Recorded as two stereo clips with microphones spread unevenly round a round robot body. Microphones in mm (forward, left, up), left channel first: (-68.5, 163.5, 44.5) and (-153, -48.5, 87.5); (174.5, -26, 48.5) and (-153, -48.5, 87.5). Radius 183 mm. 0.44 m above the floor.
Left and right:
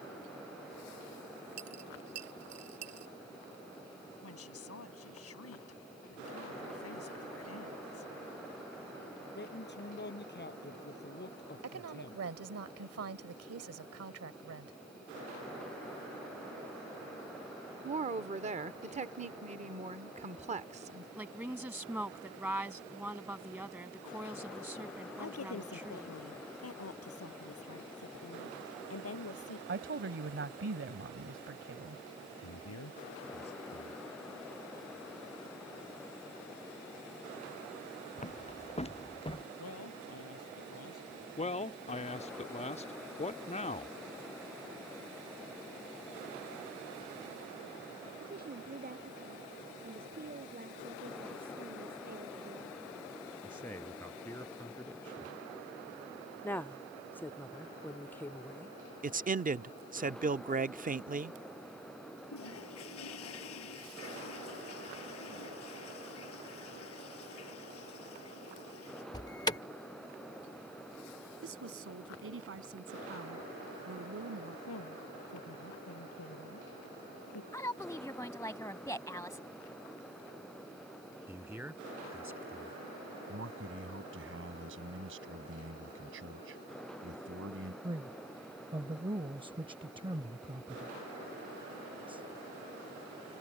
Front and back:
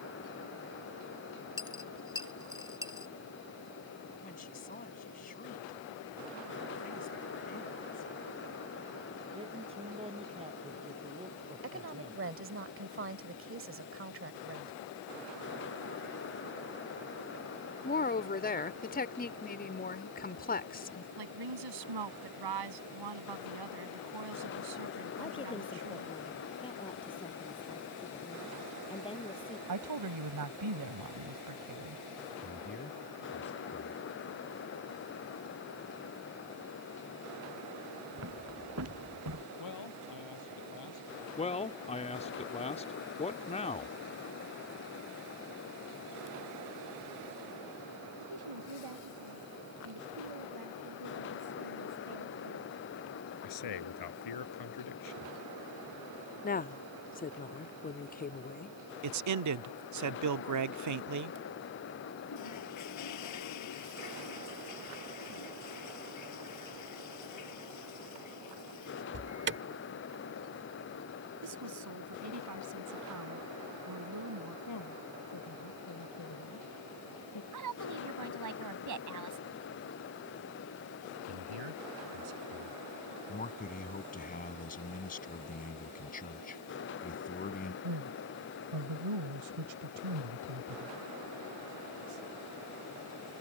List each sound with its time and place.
1.6 s a dropped coin: 95° right
4.2 s a woman speaking: 70° left
9.3 s a man speaking: 110° left
11.6 s a woman speaking: 125° right
17.8 s a woman speaking: 45° right
21.2 s a woman speaking: 165° left
25.2 s a woman speaking: 80° left
29.7 s a woman speaking: 145° right
32.4 s a man speaking: 65° left
38.2 s footsteps: 125° left; by 39.4 s 135° left
39.6 s a man speaking: 40° left
41.4 s a man speaking: 55° left
48.2 s a woman speaking: 160° right
53.4 s a man speaking: 15° right
56.4 s a woman speaking: 15° left
59.0 s a man speaking: 165° right
62.3 s a toilet flushing: 45° left
69.1 s an alarm: 130° left
71.4 s a woman speaking: 140° right
74.7 s a woman speaking: 45° left
77.5 s a woman speaking: 145° left
81.3 s a man speaking: 165° left
83.3 s a man speaking: 60° right
87.8 s a man speaking: 175° left